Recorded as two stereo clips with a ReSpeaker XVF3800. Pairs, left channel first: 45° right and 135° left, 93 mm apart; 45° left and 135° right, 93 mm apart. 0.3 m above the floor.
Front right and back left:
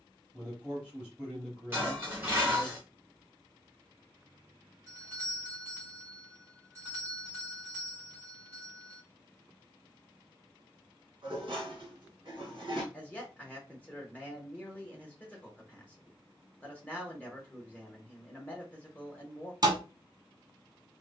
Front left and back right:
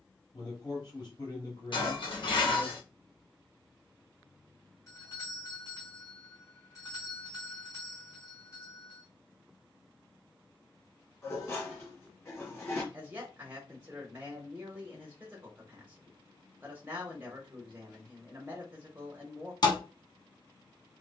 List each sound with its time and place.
0.3 s a man speaking: 60° left, 1.4 m
1.7 s dishes clattering: 70° left, 1.9 m
4.9 s a doorbell: 85° left, 3 m
11.2 s dishes clattering: 110° left, 1.8 m
12.9 s a man speaking: 95° right, 0.9 m
19.6 s a thud: 90° left, 1.0 m